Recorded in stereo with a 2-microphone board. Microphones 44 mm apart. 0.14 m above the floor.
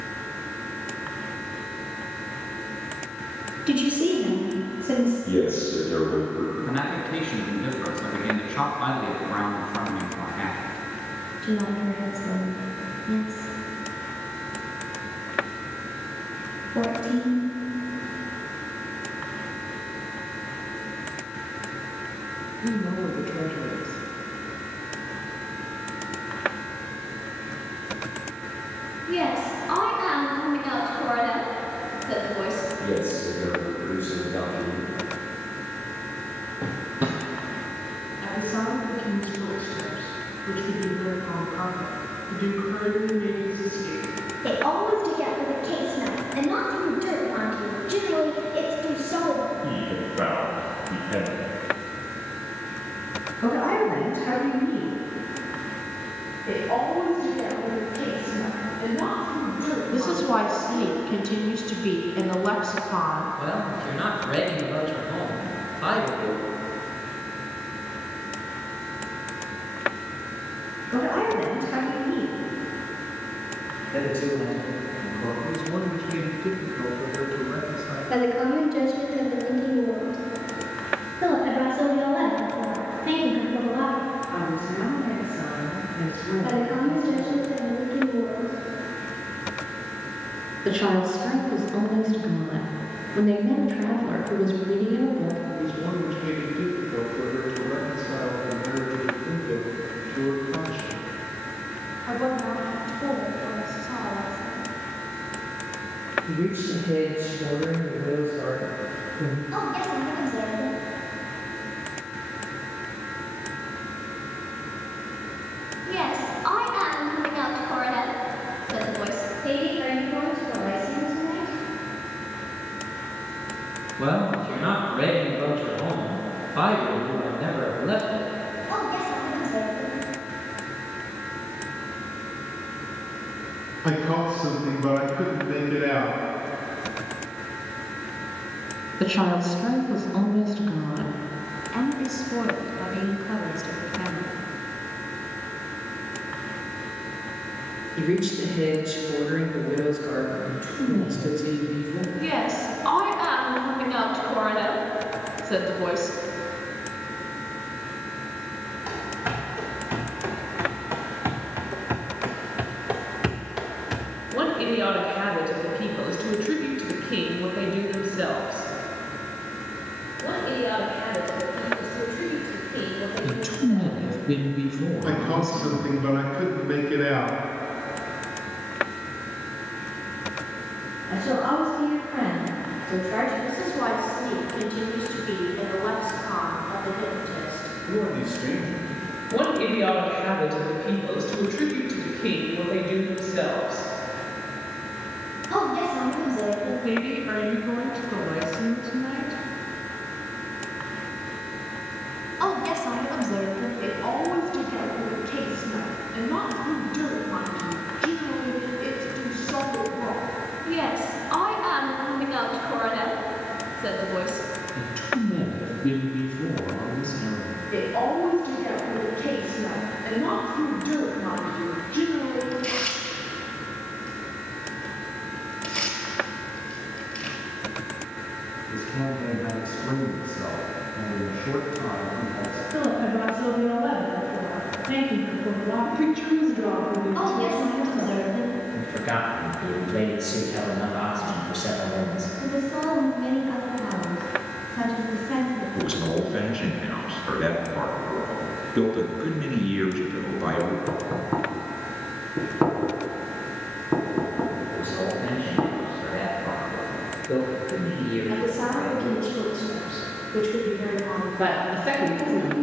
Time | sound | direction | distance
3.7 | a woman speaking | 20° right (ahead or behind) | 1.3 m
5.2 | a man speaking | 50° left (ahead or behind) | 3 m
6.6 | a man speaking | 20° left (ahead or behind) | 1.6 m
11.4 | a woman speaking | centre (ahead or behind) | 1.3 m
16.8 | a woman speaking | 25° right (ahead or behind) | 1.5 m
22.6 | a woman speaking | 25° left (ahead or behind) | 1.1 m
29.1 | a woman speaking | centre (ahead or behind) | 1.3 m
32.8 | a man speaking | 50° left (ahead or behind) | 2.5 m
36.6 | a drawer | 45° right (ahead or behind) | 1.5 m
38.2 | a woman speaking | 35° left (ahead or behind) | 2 m
44.4 | a woman speaking | 45° right (ahead or behind) | 2.5 m
49.6 | a man speaking | 50° right (ahead or behind) | 1.5 m
53.4 | a woman speaking | 50° left (ahead or behind) | 2 m
56.5 | a woman speaking | 55° left (ahead or behind) | 2.5 m
59.9 | a woman speaking | 15° left (ahead or behind) | 1.1 m
63.4 | a man speaking | centre (ahead or behind) | 1.7 m
66.2 | a microwave | 55° right (ahead or behind) | 2 m
70.9 | a woman speaking | 45° right (ahead or behind) | 2 m
73.9 | a man speaking | 30° left (ahead or behind) | 2.5 m
75.4 | a man speaking | 15° right (ahead or behind) | 1.0 m
78.1 | a woman speaking | 10° right (ahead or behind) | 2 m
81.2 | a woman speaking | 50° right (ahead or behind) | 2.5 m
84.3 | a woman speaking | 40° left (ahead or behind) | 1.5 m
86.4 | a woman speaking | 25° right (ahead or behind) | 1.9 m
90.7 | a woman speaking | 20° right (ahead or behind) | 1.7 m
95.5 | a man speaking | 10° right (ahead or behind) | 2.5 m
102.1 | a woman speaking | 5° left (ahead or behind) | 1.7 m
106.3 | a man speaking | 60° right (ahead or behind) | 2.5 m
109.5 | a woman speaking | 20° right (ahead or behind) | 2.5 m
115.9 | a woman speaking | 25° right (ahead or behind) | 1.3 m
119.4 | a woman speaking | centre (ahead or behind) | 3 m
124.0 | a man speaking | 25° right (ahead or behind) | 1.5 m
128.7 | a woman speaking | 60° left (ahead or behind) | 2 m
133.8 | a man speaking | 20° right (ahead or behind) | 1.4 m
139.0 | a woman speaking | 5° left (ahead or behind) | 1.1 m
141.7 | a woman speaking | centre (ahead or behind) | 1.1 m
148.0 | a man speaking | 15° right (ahead or behind) | 1.7 m
150.4 | a man speaking | 45° left (ahead or behind) | 2.5 m
152.2 | a woman speaking | centre (ahead or behind) | 1.5 m
158.9 | running footsteps | 50° right (ahead or behind) | 2.0 m
164.3 | a woman speaking | 30° right (ahead or behind) | 1.5 m
170.2 | a woman speaking | 50° left (ahead or behind) | 3 m
173.2 | a man speaking | 10° right (ahead or behind) | 1.1 m
175.0 | a man speaking | 25° right (ahead or behind) | 1.5 m
181.1 | a woman speaking | 40° right (ahead or behind) | 3 m
183.4 | a woman speaking | 30° left (ahead or behind) | 1.8 m
187.9 | a man speaking | 25° right (ahead or behind) | 2.5 m
189.3 | a woman speaking | 15° left (ahead or behind) | 3 m
195.5 | a woman speaking | 10° right (ahead or behind) | 2 m
196.8 | a woman speaking | 20° right (ahead or behind) | 1.2 m
202.4 | a woman speaking | 10° right (ahead or behind) | 1.0 m
203.8 | a woman speaking | 20° left (ahead or behind) | 1.5 m
210.7 | a woman speaking | 25° right (ahead or behind) | 1.1 m
214.8 | a man speaking | 30° left (ahead or behind) | 1.2 m
217.7 | a woman speaking | 35° left (ahead or behind) | 2.5 m
222.5 | tearing paper | 25° left (ahead or behind) | 1.1 m
228.7 | a man speaking | 25° left (ahead or behind) | 2.0 m
232.7 | a woman speaking | 40° right (ahead or behind) | 2 m
235.8 | a woman speaking | 25° right (ahead or behind) | 1.9 m
237.2 | a woman speaking | 35° left (ahead or behind) | 1.7 m
238.7 | a man speaking | 10° left (ahead or behind) | 2.5 m
242.4 | a woman speaking | 20° left (ahead or behind) | 1.8 m
245.8 | a man speaking | 15° right (ahead or behind) | 1.3 m
250.9 | knocking | 15° right (ahead or behind) | 0.9 m
254.7 | a man speaking | 45° left (ahead or behind) | 2.0 m
258.3 | a woman speaking | 25° left (ahead or behind) | 3.5 m
261.4 | a woman speaking | 50° right (ahead or behind) | 2.5 m